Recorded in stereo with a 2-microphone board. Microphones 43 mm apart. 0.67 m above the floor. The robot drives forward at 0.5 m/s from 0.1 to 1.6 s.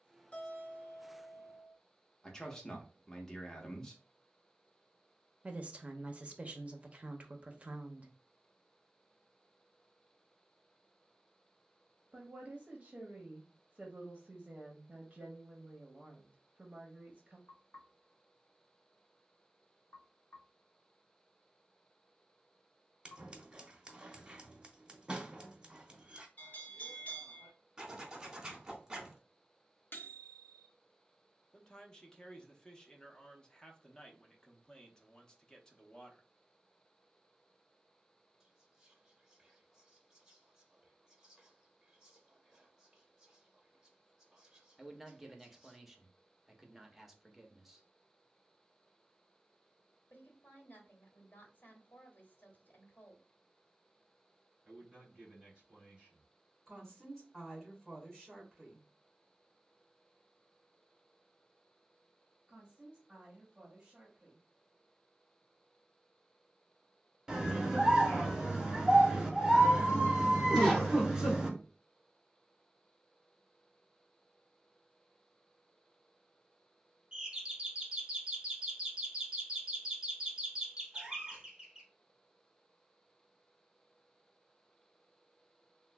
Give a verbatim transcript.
I trust not, my dear Adams. By this time my suspicions of the Count were profound. "But what is it, chérie?" said little Suzanne, now genuinely alarmed, for Marguerite's com- Sometimes she carries the fish in her arms half the night when it complains and wants to get to the water. I would not give an explanation. I could not ask forgiveness. But he could find nothing that would not sound horribly stilted and cold. I would not give an explanation. Constance eyed her father sharply. Constance eyed her father sharply.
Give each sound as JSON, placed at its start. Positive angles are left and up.
{"t": 0.3, "sound": "a guitar", "side_deg": 30, "distance_m": 1.1}
{"t": 2.2, "sound": "a man speaking", "side_deg": 10, "distance_m": 0.6}
{"t": 5.4, "sound": "a woman speaking", "side_deg": -35, "distance_m": 0.5}
{"t": 12.1, "sound": "a woman speaking", "side_deg": -30, "distance_m": 0.7}
{"t": 17.5, "sound": "knocking", "side_deg": 50, "distance_m": 1.2}
{"t": 23.1, "sound": "scissors", "side_deg": -25, "distance_m": 0.7}
{"t": 26.4, "sound": "a bell", "side_deg": 35, "distance_m": 0.8}
{"t": 27.8, "sound": "a zipper", "side_deg": -20, "distance_m": 1.0}
{"t": 29.9, "sound": "a microwave", "side_deg": 60, "distance_m": 0.6}
{"t": 31.5, "sound": "a man speaking", "side_deg": 20, "distance_m": 0.6}
{"t": 38.4, "sound": "whispering", "side_deg": -10, "distance_m": 0.7}
{"t": 44.8, "sound": "a man speaking", "side_deg": -5, "distance_m": 0.6}
{"t": 50.1, "sound": "a woman speaking", "side_deg": 55, "distance_m": 1.3}
{"t": 54.6, "sound": "a man speaking", "side_deg": -20, "distance_m": 1.5}
{"t": 56.7, "sound": "a woman speaking", "side_deg": 5, "distance_m": 2.5}
{"t": 62.5, "sound": "a woman speaking", "side_deg": -20, "distance_m": 1.0}
{"t": 67.3, "sound": "a scream", "side_deg": -15, "distance_m": 1.3}
{"t": 70.5, "sound": "a giggle", "side_deg": 10, "distance_m": 1.5}
{"t": 77.1, "sound": "a doorbell", "side_deg": -20, "distance_m": 1.4}
{"t": 80.9, "sound": "a cat meowing", "side_deg": -10, "distance_m": 1.7}